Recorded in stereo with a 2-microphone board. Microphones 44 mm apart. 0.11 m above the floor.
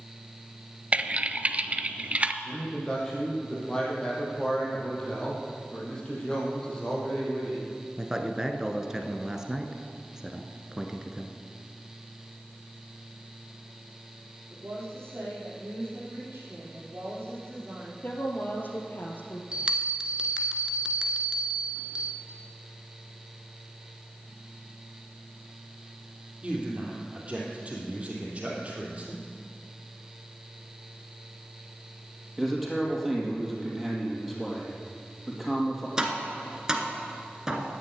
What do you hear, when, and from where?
0.9 s typing on a keyboard: 30° right (ahead or behind), 0.6 m
2.4 s a man speaking: 15° left (ahead or behind), 4 m
8.0 s a man speaking: 15° right (ahead or behind), 1.1 m
14.5 s a woman speaking: 65° right (ahead or behind), 4.5 m
18.0 s a woman speaking: 45° left (ahead or behind), 2 m
19.5 s a bell: 20° right (ahead or behind), 1.3 m
26.4 s a man speaking: 30° right (ahead or behind), 3 m
32.4 s a man speaking: 5° right (ahead or behind), 3.5 m
36.0 s tapping: 15° right (ahead or behind), 1.4 m